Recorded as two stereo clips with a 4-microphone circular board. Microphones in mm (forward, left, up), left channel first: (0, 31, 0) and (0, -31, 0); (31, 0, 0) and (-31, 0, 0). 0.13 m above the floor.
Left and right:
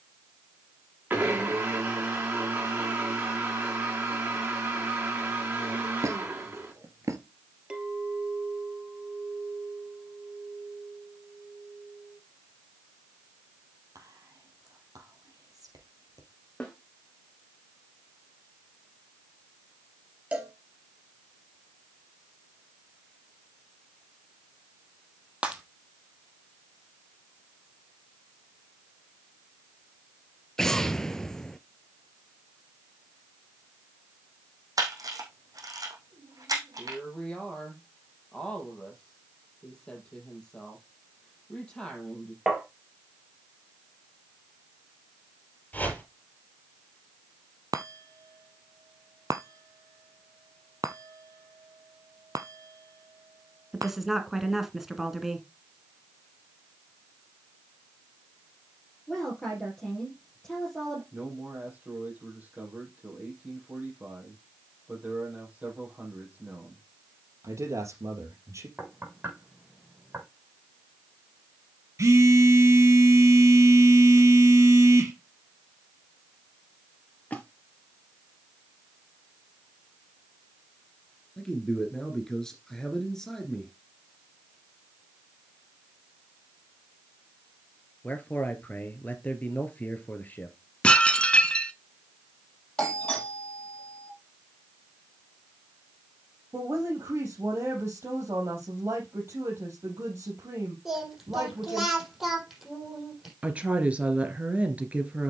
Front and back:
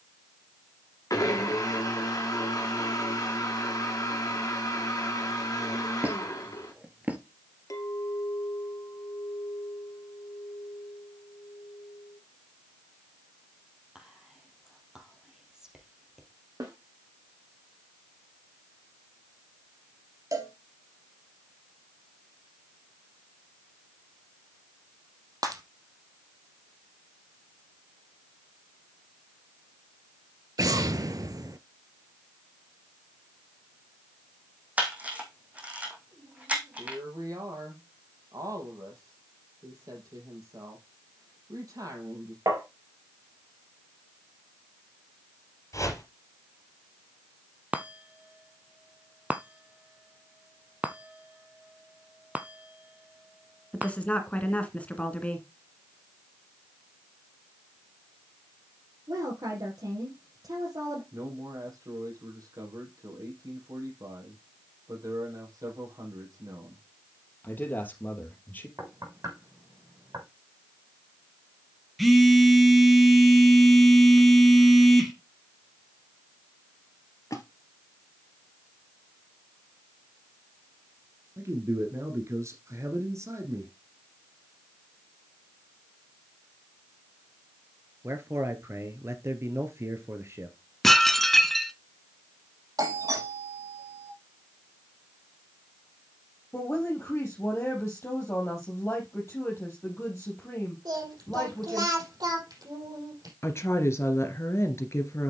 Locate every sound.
1.1 s a blender: 30° right, 2.5 m
6.0 s a squeak: 115° right, 1.7 m
7.7 s a clink: 15° right, 1.9 m
13.9 s whispering: 100° right, 3 m
16.6 s a snare drum: 165° left, 2.5 m
20.3 s a cowbell: 160° right, 3 m
25.4 s breaking glass: 165° right, 2.0 m
30.6 s an explosion: 170° left, 0.6 m
34.8 s a camera shutter: 110° right, 3 m
36.8 s a woman speaking: 165° left, 4.5 m
42.5 s tapping: 175° right, 3 m
45.7 s a whoosh: 30° left, 3.5 m
47.7 s a chime: 110° right, 1.1 m
53.7 s a woman speaking: 10° right, 1.7 m
59.1 s a woman speaking: 170° left, 4.5 m
61.1 s a man speaking: 155° right, 5 m
67.4 s a man speaking: 60° right, 3.5 m
68.8 s knocking: 150° right, 6.5 m
72.0 s a phone buzzing: 90° right, 2 m
77.3 s a splash: 25° left, 1.8 m
81.4 s a man speaking: 165° left, 1.9 m
88.0 s a man speaking: 145° left, 1.9 m
90.8 s dishes clattering: 80° left, 0.8 m
92.8 s a doorbell: 165° left, 5 m
96.5 s a woman speaking: 45° right, 4 m
100.8 s singing: 175° right, 5.5 m
103.4 s a woman speaking: 25° right, 2 m